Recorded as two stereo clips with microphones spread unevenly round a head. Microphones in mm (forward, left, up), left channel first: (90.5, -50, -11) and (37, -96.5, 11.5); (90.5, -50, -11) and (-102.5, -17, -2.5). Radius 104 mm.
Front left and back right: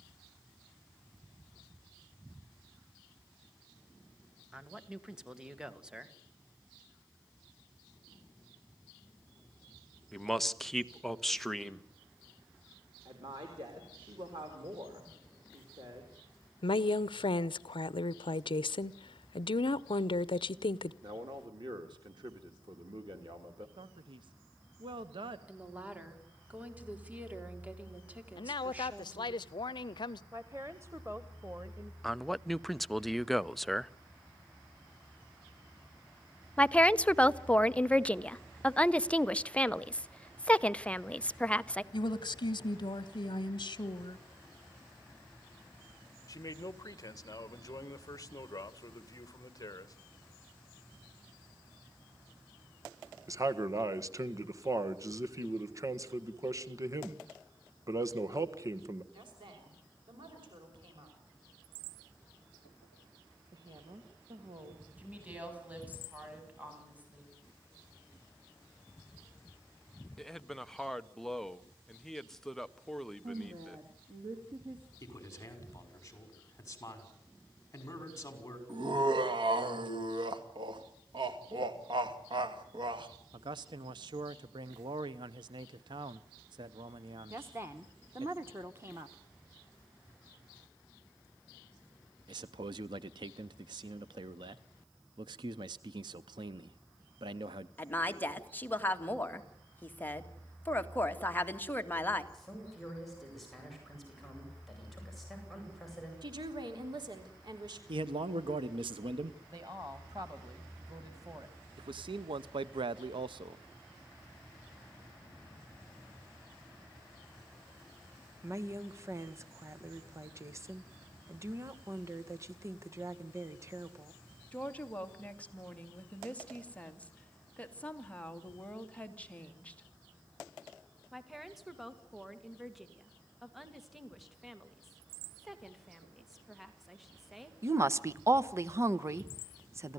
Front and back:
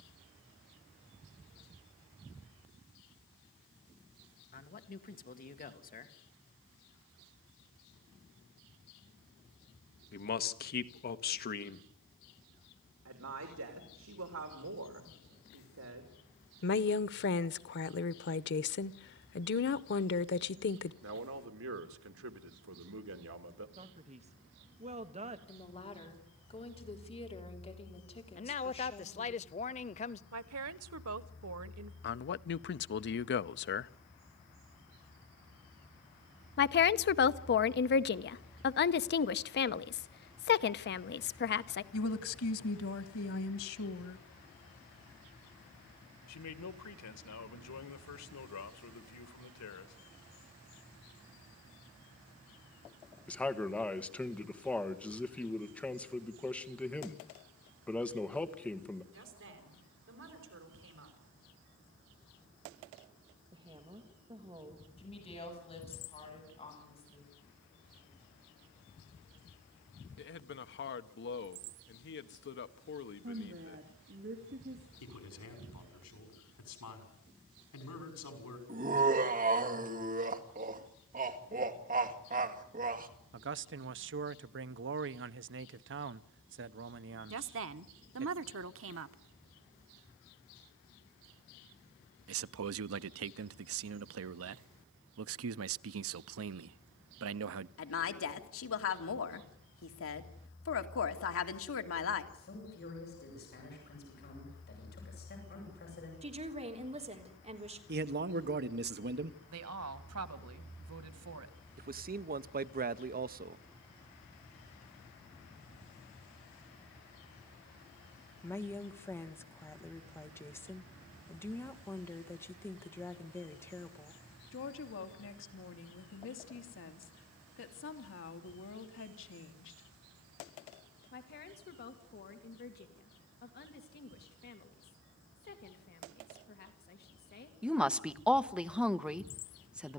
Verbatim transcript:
On what new principle do you go, sir? We must keep upstream. At my death, she will have more, he said. My young friends, quietly replied Jason, I do not wonder that you think that... Now, when all the mirrors contributed for the Mugen Yama... Socrates, well done. And the latter, going to the theater and getting the tickets... And now, without the slightest warning, comes... My parents were both born in... On what new principle do you go, sir? My parents were both born in Virginia, of undistinguished families. Second families, perhaps I... You will excuse me, Dorothy, I am sure. She made no pretense now of enjoying the first snowdrops or the view from the terrace. His haggard eyes turned to Defarge as if he would have transferred the question to him. But as no help came from the... Just then, the mother turtle came up. The hammer, the hoe. Jimmy Dale's lips parted ominously. It had been a hard blow, and he had stood up poorly beneath it. He put his hand on her shoulder and smiled, and murmured some word. Augustine was sure to bring glory on his native town, said Romanian. Just then, the mother turtle came up. I suppose you would like to take them to the casino to play roulette? Well, excuse my speaking so plainly, but I know how... At my death, she will have more, he said, for of course I have insured my life. So furious did the Spanish prince become that he took a step unprecedented. She drew rein and listened, and wished... He had long regarded Missus Wyndham. They all, probably, voted for it. It was seen once by Bradley also. My young friends, quietly replied Jason, I do not wonder that you think the dragon very terrible. George awoke next morning with a misty sense that somehow the world had changed. My parents were both born in Virginia, of undistinguished families. Second families, perhaps I should say. You must be awfully hungry, said the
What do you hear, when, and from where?
4.5 s a man speaking: 60° right, 2.0 m
10.1 s a man speaking: 50° right, 1.3 m
13.1 s a woman speaking: 175° right, 3 m
16.6 s a woman speaking: 30° left, 0.7 m
21.0 s a man speaking: 175° right, 2 m
23.8 s a man speaking: 130° right, 1.3 m
25.5 s a woman speaking: 70° right, 3.5 m
28.4 s a man speaking: 50° left, 0.6 m
30.3 s a woman speaking: 150° left, 1.0 m
32.0 s a man speaking: 40° right, 0.6 m
36.6 s a woman speaking: 40° right, 0.8 m
41.9 s a woman speaking: 15° left, 1.4 m
46.3 s a man speaking: 5° right, 1.6 m
53.3 s a man speaking: 95° right, 1.7 m
59.1 s a woman speaking: 165° right, 5.5 m
63.5 s a woman speaking: 120° right, 2.5 m
65.0 s a woman speaking: 70° right, 9.5 m
70.2 s a man speaking: 45° right, 1.2 m
73.2 s a woman speaking: 155° right, 2.5 m
75.0 s a man speaking: 10° right, 6 m
78.7 s laughter: 140° right, 2.5 m
83.3 s a man speaking: 160° right, 0.7 m
87.3 s a woman speaking: 160° left, 0.8 m
92.3 s a man speaking: 175° right, 0.5 m
97.8 s a woman speaking: 25° right, 2 m
102.3 s a man speaking: 50° right, 9 m
106.2 s a woman speaking: 130° right, 3.5 m
107.9 s a man speaking: 150° right, 1.2 m
109.5 s a man speaking: 160° left, 1.5 m
111.8 s a man speaking: 140° right, 0.8 m
118.4 s a woman speaking: 90° right, 1.7 m
124.5 s a woman speaking: 35° right, 2.5 m
131.1 s a woman speaking: 50° right, 2.5 m
137.6 s a woman speaking: 105° right, 0.9 m